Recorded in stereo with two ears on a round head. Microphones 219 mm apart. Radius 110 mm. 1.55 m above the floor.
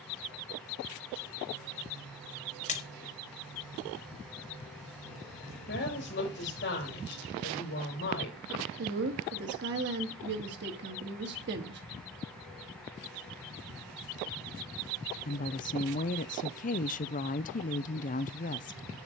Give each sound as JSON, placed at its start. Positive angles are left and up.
{"t": 2.7, "sound": "a splash", "side_deg": 30, "distance_m": 1.4}
{"t": 5.7, "sound": "a woman speaking", "side_deg": 45, "distance_m": 3.5}
{"t": 8.8, "sound": "a woman speaking", "side_deg": -45, "distance_m": 2.0}
{"t": 15.2, "sound": "a woman speaking", "side_deg": 35, "distance_m": 0.5}